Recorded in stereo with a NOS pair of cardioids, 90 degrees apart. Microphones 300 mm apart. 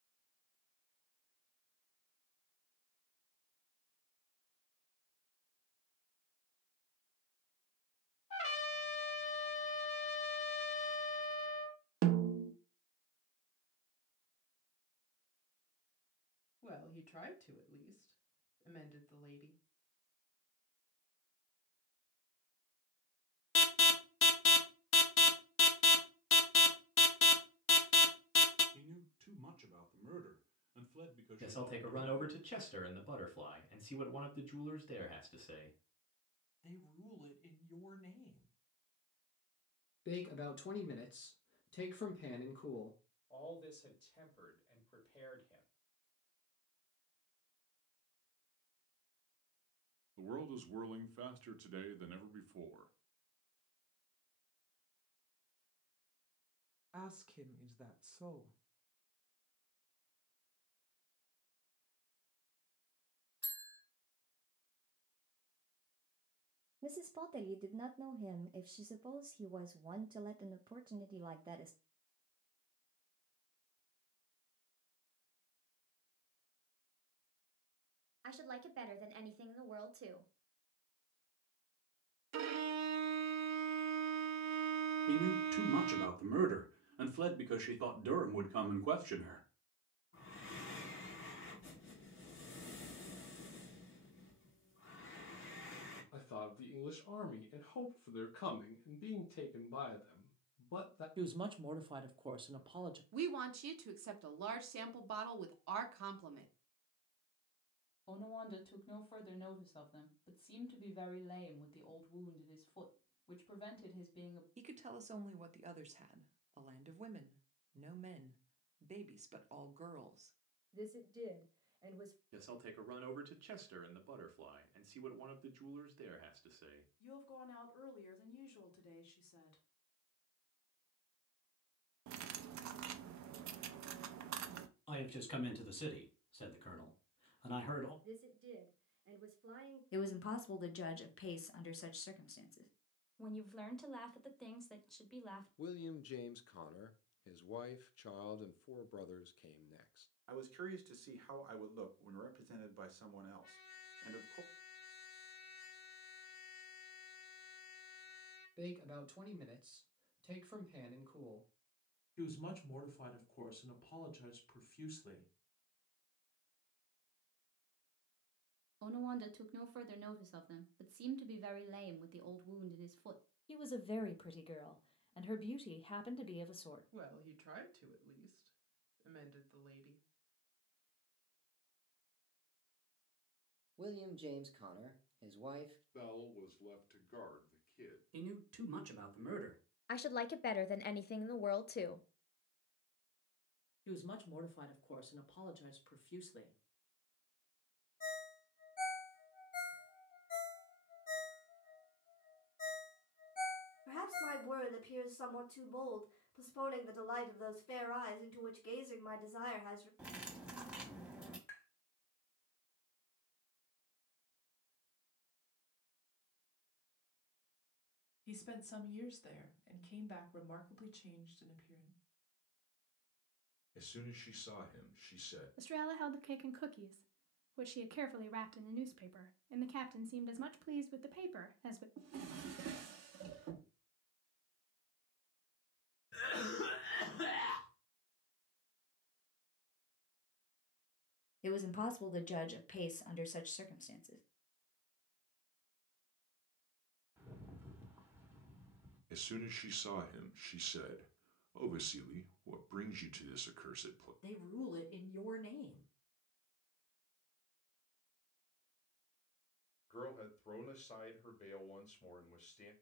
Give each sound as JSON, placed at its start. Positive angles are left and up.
{"t": 8.3, "sound": "a trumpet", "azimuth_deg": 25, "distance_m": 1.5}
{"t": 12.0, "sound": "a snare drum", "azimuth_deg": -65, "distance_m": 0.8}
{"t": 16.6, "sound": "a woman speaking", "azimuth_deg": 25, "distance_m": 1.9}
{"t": 23.6, "sound": "an alarm", "azimuth_deg": 45, "distance_m": 1.1}
{"t": 28.7, "sound": "a man speaking", "azimuth_deg": -20, "distance_m": 1.0}
{"t": 31.4, "sound": "a man speaking", "azimuth_deg": 20, "distance_m": 1.9}
{"t": 36.6, "sound": "a man speaking", "azimuth_deg": 20, "distance_m": 1.9}
{"t": 40.0, "sound": "a man speaking", "azimuth_deg": 40, "distance_m": 1.0}
{"t": 43.3, "sound": "a man speaking", "azimuth_deg": 15, "distance_m": 1.5}
{"t": 50.2, "sound": "a man speaking", "azimuth_deg": -55, "distance_m": 0.9}
{"t": 56.9, "sound": "a woman speaking", "azimuth_deg": -5, "distance_m": 0.6}
{"t": 63.4, "sound": "a bell", "azimuth_deg": 15, "distance_m": 1.8}
{"t": 66.8, "sound": "a woman speaking", "azimuth_deg": -15, "distance_m": 0.5}
{"t": 78.2, "sound": "a woman speaking", "azimuth_deg": -50, "distance_m": 1.0}
{"t": 82.3, "sound": "a violin", "azimuth_deg": -60, "distance_m": 0.7}
{"t": 85.1, "sound": "a man speaking", "azimuth_deg": -70, "distance_m": 1.1}
{"t": 90.1, "sound": "breathing", "azimuth_deg": 45, "distance_m": 1.3}
{"t": 96.1, "sound": "a man speaking", "azimuth_deg": 65, "distance_m": 0.9}
{"t": 101.2, "sound": "a woman speaking", "azimuth_deg": -15, "distance_m": 0.8}
{"t": 103.1, "sound": "a woman speaking", "azimuth_deg": -65, "distance_m": 0.9}
{"t": 108.1, "sound": "a woman speaking", "azimuth_deg": 25, "distance_m": 1.9}
{"t": 114.6, "sound": "a woman speaking", "azimuth_deg": -25, "distance_m": 0.9}
{"t": 120.7, "sound": "a woman speaking", "azimuth_deg": -15, "distance_m": 1.2}
{"t": 122.3, "sound": "a man speaking", "azimuth_deg": -60, "distance_m": 0.9}
{"t": 127.0, "sound": "a woman speaking", "azimuth_deg": 65, "distance_m": 1.4}
{"t": 132.1, "sound": "cutlery clinking", "azimuth_deg": -65, "distance_m": 0.6}
{"t": 134.9, "sound": "a man speaking", "azimuth_deg": 20, "distance_m": 1.9}
{"t": 138.0, "sound": "a woman speaking", "azimuth_deg": -45, "distance_m": 1.0}
{"t": 139.9, "sound": "a woman speaking", "azimuth_deg": 50, "distance_m": 1.0}
{"t": 143.2, "sound": "a woman speaking", "azimuth_deg": 0, "distance_m": 1.2}
{"t": 145.6, "sound": "a man speaking", "azimuth_deg": 55, "distance_m": 0.6}
{"t": 150.3, "sound": "a man speaking", "azimuth_deg": -60, "distance_m": 1.1}
{"t": 153.4, "sound": "a trumpet", "azimuth_deg": 65, "distance_m": 1.6}
{"t": 158.6, "sound": "a man speaking", "azimuth_deg": -5, "distance_m": 1.2}
{"t": 162.2, "sound": "a woman speaking", "azimuth_deg": 30, "distance_m": 1.7}
{"t": 168.8, "sound": "a woman speaking", "azimuth_deg": -55, "distance_m": 0.8}
{"t": 173.5, "sound": "a woman speaking", "azimuth_deg": 20, "distance_m": 0.8}
{"t": 176.9, "sound": "a woman speaking", "azimuth_deg": -50, "distance_m": 1.2}
{"t": 183.8, "sound": "a man speaking", "azimuth_deg": -20, "distance_m": 0.8}
{"t": 185.9, "sound": "a man speaking", "azimuth_deg": 30, "distance_m": 1.5}
{"t": 188.1, "sound": "a man speaking", "azimuth_deg": -55, "distance_m": 1.1}
{"t": 189.9, "sound": "a woman speaking", "azimuth_deg": 35, "distance_m": 0.5}
{"t": 193.9, "sound": "a woman speaking", "azimuth_deg": 40, "distance_m": 1.3}
{"t": 198.0, "sound": "a ringtone", "azimuth_deg": 30, "distance_m": 1.1}
{"t": 203.9, "sound": "a woman speaking", "azimuth_deg": 65, "distance_m": 1.3}
{"t": 210.0, "sound": "cutlery clinking", "azimuth_deg": -5, "distance_m": 1.3}
{"t": 211.5, "sound": "tapping", "azimuth_deg": 5, "distance_m": 1.2}
{"t": 218.3, "sound": "a woman speaking", "azimuth_deg": 35, "distance_m": 1.7}
{"t": 223.8, "sound": "a man speaking", "azimuth_deg": 50, "distance_m": 1.4}
{"t": 225.6, "sound": "a woman speaking", "azimuth_deg": -60, "distance_m": 0.9}
{"t": 232.0, "sound": "a drawer", "azimuth_deg": -60, "distance_m": 0.9}
{"t": 236.1, "sound": "a cough", "azimuth_deg": 40, "distance_m": 0.7}
{"t": 241.4, "sound": "a woman speaking", "azimuth_deg": 25, "distance_m": 0.9}
{"t": 247.2, "sound": "a rattle", "azimuth_deg": -5, "distance_m": 1.1}
{"t": 249.1, "sound": "a man speaking", "azimuth_deg": -65, "distance_m": 1.0}
{"t": 254.2, "sound": "a man speaking", "azimuth_deg": 55, "distance_m": 1.3}
{"t": 259.9, "sound": "a man speaking", "azimuth_deg": 25, "distance_m": 1.7}